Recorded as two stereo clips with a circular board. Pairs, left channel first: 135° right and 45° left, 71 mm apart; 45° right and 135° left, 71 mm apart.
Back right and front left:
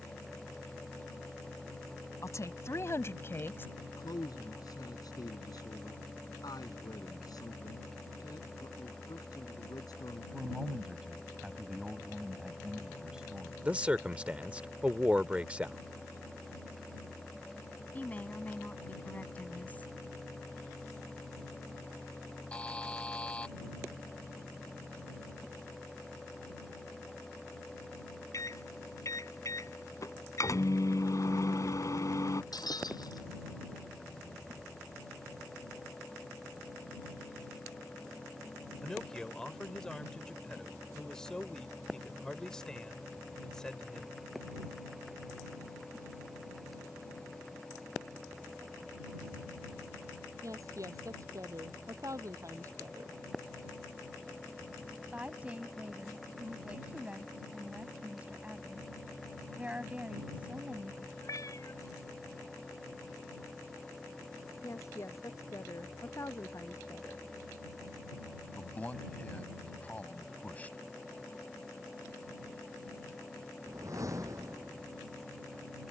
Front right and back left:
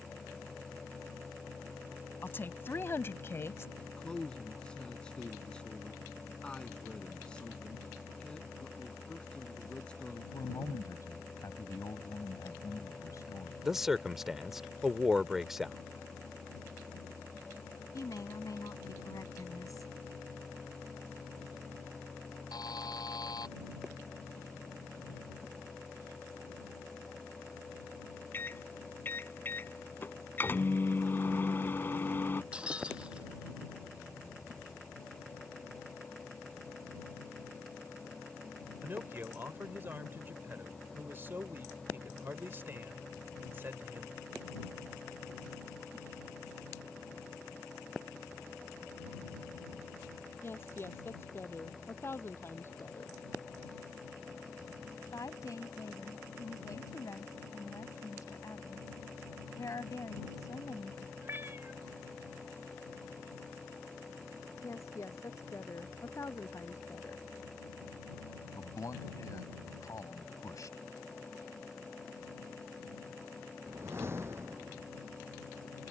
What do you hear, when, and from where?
2.2 s a woman speaking: 100° right; by 3.7 s 85° right
3.8 s a man speaking: 120° right
10.3 s a man speaking: 30° right
13.6 s a man speaking: 65° left
17.9 s a woman speaking: 70° right
22.5 s a buzzer: 60° right
28.3 s a microwave: 100° right
32.5 s breaking glass: 150° right
38.8 s a man speaking: 150° left
50.4 s a woman speaking: 5° left
55.1 s a woman speaking: 25° right
61.2 s a cat meowing: 170° right
64.6 s a woman speaking: 90° right
68.5 s a man speaking: 70° right
73.7 s a whoosh: 85° left